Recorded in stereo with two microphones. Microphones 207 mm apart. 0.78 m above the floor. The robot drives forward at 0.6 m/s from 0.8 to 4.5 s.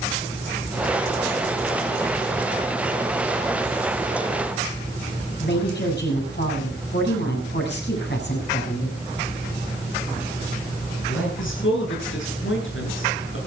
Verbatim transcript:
Lady Georgina Qualley, forty-nine Fortescue Crescent Avenue. Life is full of its disappointments, of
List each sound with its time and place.
5.4 s a woman speaking: 55° left (ahead or behind), 7 m
11.1 s a man speaking: 70° left (ahead or behind), 9.5 m